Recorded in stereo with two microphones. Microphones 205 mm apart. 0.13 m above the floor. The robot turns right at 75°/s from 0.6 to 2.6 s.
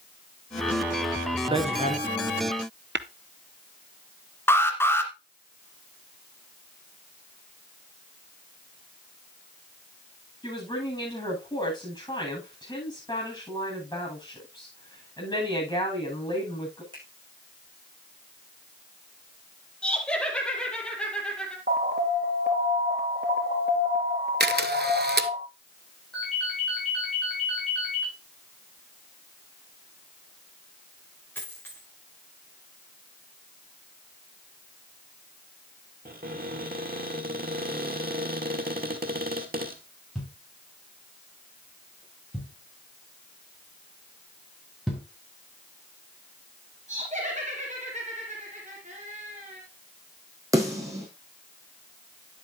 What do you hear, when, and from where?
1.5 s hammering: 135° right, 1.7 m; by 2.0 s 100° right, 1.7 m
3.0 s tapping: 65° right (ahead or behind), 0.5 m
4.5 s an alarm: 10° left (ahead or behind), 1.9 m
10.4 s a woman speaking: 20° left (ahead or behind), 10 m
16.9 s a finger snap: 25° right (ahead or behind), 8.5 m
19.8 s laughter: 5° left (ahead or behind), 3.5 m
21.7 s an alarm: 50° right (ahead or behind), 3.5 m
24.4 s a camera shutter: 55° right (ahead or behind), 0.8 m
26.1 s a ringtone: centre (ahead or behind), 6 m
31.4 s a dropped coin: 10° left (ahead or behind), 7.5 m
36.0 s a cupboard door: 50° right (ahead or behind), 1.6 m
40.1 s a thud: centre (ahead or behind), 5.5 m
46.9 s laughter: 35° right (ahead or behind), 2.5 m
50.5 s a snare drum: 15° right (ahead or behind), 5.5 m